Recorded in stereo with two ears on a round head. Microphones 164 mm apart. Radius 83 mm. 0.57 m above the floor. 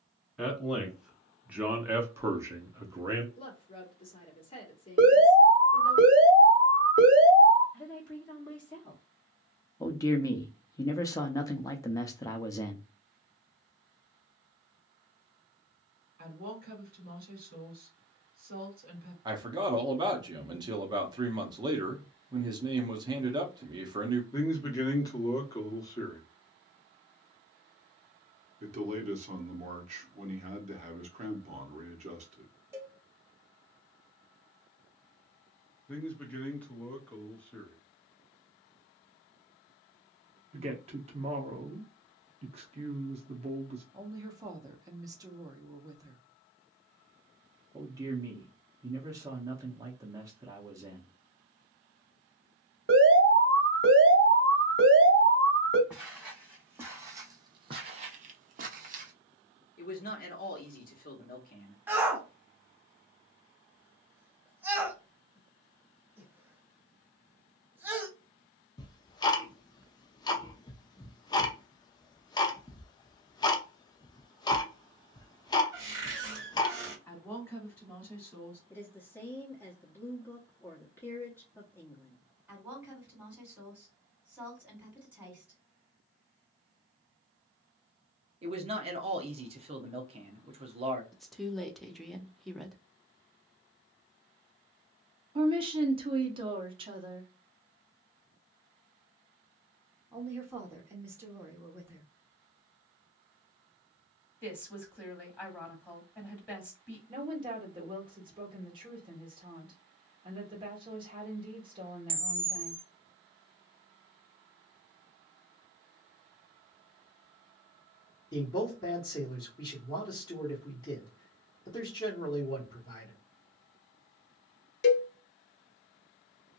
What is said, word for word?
At length, John F. Pershing, a grand... Bluff rubbed the side of his head, saying this, as though... How did I breathe on myself? Oh, dear me, you never saw nothing like the mess that I was in. Add one cup of tomato sauce, salt and pepper... I forgot all about Jim until about three months later, when his name was handed up to me for a new... Things beginning to look a little serious. It delayed us on the march when he had to have his crampon readjusted. Things beginning to look a little serious. To get to tomorrow, excuse the boldest... Only her father and Mister Rory were with her. Oh, dear me, you never saw nothing like the mess that I was in. It was not at all easy to fill the milk can. Ah! Ah! Add one cup of tomato sauce. It is the same as the Blue Book or the Peerage of England. Add one cup of tomato sauce, salt and pepper to taste. It was not at all easy to fill the milk can, which was large. It's too late, Adrian, he read. Permission to adore each other. Only her father and Mister Rory were with her. This was clearly ironical, and had best be... No one doubted that Wilkes had spoken the truth in his taunt, and that the bachelors had indeed stolen their own tank. Being both bad sailors, we should want a steward if we did, but there's generally one provided.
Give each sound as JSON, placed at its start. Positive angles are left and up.
{"t": 0.4, "sound": "a man speaking", "side_deg": 0, "distance_m": 1.2}
{"t": 3.4, "sound": "a woman speaking", "side_deg": 30, "distance_m": 1.5}
{"t": 5.0, "sound": "an alarm", "side_deg": -45, "distance_m": 1.3}
{"t": 7.7, "sound": "a woman speaking", "side_deg": 5, "distance_m": 1.1}
{"t": 9.8, "sound": "a man speaking", "side_deg": 20, "distance_m": 0.7}
{"t": 16.2, "sound": "a woman speaking", "side_deg": -50, "distance_m": 1.9}
{"t": 19.2, "sound": "a man speaking", "side_deg": -25, "distance_m": 0.8}
{"t": 24.3, "sound": "a man speaking", "side_deg": 20, "distance_m": 1.0}
{"t": 28.6, "sound": "a man speaking", "side_deg": -40, "distance_m": 1.0}
{"t": 32.7, "sound": "a cowbell", "side_deg": -15, "distance_m": 0.8}
{"t": 35.9, "sound": "a man speaking", "side_deg": 5, "distance_m": 1.1}
{"t": 40.5, "sound": "a woman speaking", "side_deg": -35, "distance_m": 0.7}
{"t": 43.9, "sound": "a woman speaking", "side_deg": -20, "distance_m": 0.8}
{"t": 47.7, "sound": "a man speaking", "side_deg": -20, "distance_m": 0.8}
{"t": 52.9, "sound": "an alarm", "side_deg": -70, "distance_m": 1.1}
{"t": 55.9, "sound": "footsteps", "side_deg": -5, "distance_m": 1.8}
{"t": 59.8, "sound": "a man speaking", "side_deg": 50, "distance_m": 1.2}
{"t": 61.9, "sound": "a shout", "side_deg": -10, "distance_m": 1.0}
{"t": 68.8, "sound": "ticking", "side_deg": 20, "distance_m": 0.5}
{"t": 75.7, "sound": "a cupboard door", "side_deg": -20, "distance_m": 1.6}
{"t": 77.1, "sound": "a woman speaking", "side_deg": 10, "distance_m": 1.6}
{"t": 78.7, "sound": "a woman speaking", "side_deg": 15, "distance_m": 1.0}
{"t": 82.5, "sound": "a woman speaking", "side_deg": -10, "distance_m": 2.0}
{"t": 88.4, "sound": "a man speaking", "side_deg": -35, "distance_m": 0.8}
{"t": 91.1, "sound": "a woman speaking", "side_deg": 0, "distance_m": 0.6}
{"t": 95.3, "sound": "a woman speaking", "side_deg": -30, "distance_m": 0.9}
{"t": 100.1, "sound": "a woman speaking", "side_deg": -15, "distance_m": 1.3}
{"t": 104.4, "sound": "a woman speaking", "side_deg": 10, "distance_m": 1.5}
{"t": 107.1, "sound": "a woman speaking", "side_deg": -30, "distance_m": 1.5}
{"t": 112.1, "sound": "a camera shutter", "side_deg": -15, "distance_m": 1.7}
{"t": 118.3, "sound": "a man speaking", "side_deg": 25, "distance_m": 1.2}
{"t": 124.8, "sound": "a cowbell", "side_deg": 65, "distance_m": 0.5}